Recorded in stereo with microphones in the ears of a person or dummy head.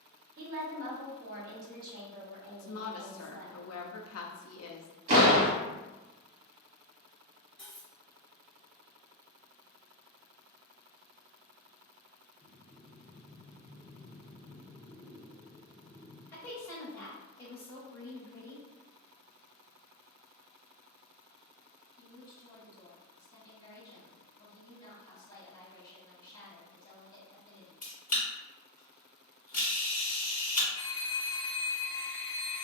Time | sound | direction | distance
0.4 | a woman speaking | 45° right (ahead or behind) | 1.1 m
2.6 | a woman speaking | 75° left (ahead or behind) | 0.5 m
5.1 | a door slam | 35° right (ahead or behind) | 1.7 m
7.6 | cutlery clinking | 5° left (ahead or behind) | 0.8 m
12.4 | breathing | 10° left (ahead or behind) | 1.2 m
16.3 | a woman speaking | 25° left (ahead or behind) | 0.7 m
22.0 | a woman speaking | 25° left (ahead or behind) | 1.6 m
27.8 | a camera shutter | 15° left (ahead or behind) | 1.8 m
30.7 | a phone ringing | 30° left (ahead or behind) | 0.6 m